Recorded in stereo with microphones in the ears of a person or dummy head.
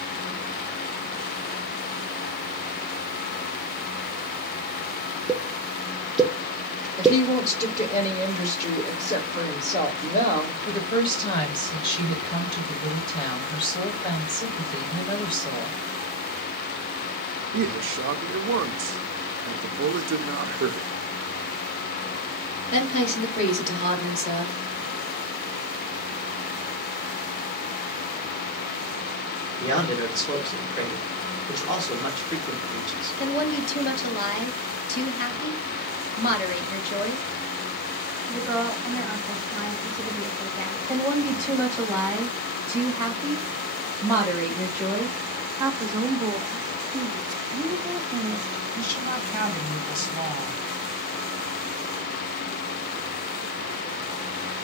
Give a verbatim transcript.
But he won't stick to any industry except for himself. Now, for the first time since she had come to the little town, her soul found sympathy in another soul. He was shot near once, and the bullet did not hurt him. Then place in the freezer to harden and serve. Beyond it are the slopes of the crater, which are also much frequent beaches. Then one you too much alive, too happy? Moderate your joy. The girl and her uncle climbed into the vehicle again. Then one be too much alive, too happy? Moderate your joy. Papa's own boy. He was beautiful and innocent. You should not count him with a small.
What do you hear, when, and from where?
5.3 s a pop: 5° right (ahead or behind), 0.6 m
7.0 s a woman speaking: 40° left (ahead or behind), 1.9 m
10.7 s a woman speaking: 30° left (ahead or behind), 1.1 m
17.5 s a man speaking: 65° right (ahead or behind), 0.5 m
22.7 s a woman speaking: 40° left (ahead or behind), 1.5 m
29.6 s a man speaking: 30° left (ahead or behind), 1.3 m
33.2 s a woman speaking: 50° left (ahead or behind), 1.1 m
38.3 s a woman speaking: 15° left (ahead or behind), 1.5 m
40.9 s a woman speaking: 15° left (ahead or behind), 1.5 m
45.6 s a woman speaking: 20° right (ahead or behind), 0.5 m
48.7 s a woman speaking: 45° left (ahead or behind), 3 m